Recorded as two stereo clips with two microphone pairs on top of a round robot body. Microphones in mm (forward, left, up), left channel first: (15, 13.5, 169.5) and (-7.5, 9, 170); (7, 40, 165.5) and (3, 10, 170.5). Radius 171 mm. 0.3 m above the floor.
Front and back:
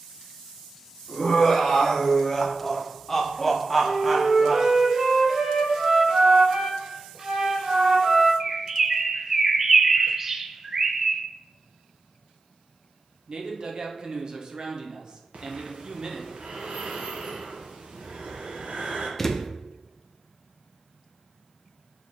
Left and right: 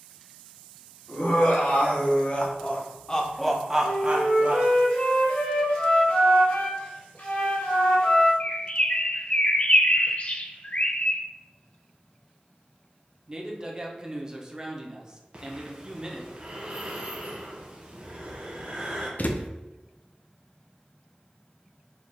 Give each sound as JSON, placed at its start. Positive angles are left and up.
{"t": 1.1, "sound": "laughter", "azimuth_deg": 75, "distance_m": 1.9}
{"t": 3.8, "sound": "a flute", "azimuth_deg": 130, "distance_m": 0.6}
{"t": 8.4, "sound": "a bird", "azimuth_deg": 115, "distance_m": 0.6}
{"t": 13.3, "sound": "a man speaking", "azimuth_deg": -160, "distance_m": 0.9}
{"t": 15.3, "sound": "breathing", "azimuth_deg": -155, "distance_m": 0.8}
{"t": 19.2, "sound": "a thud", "azimuth_deg": 85, "distance_m": 0.6}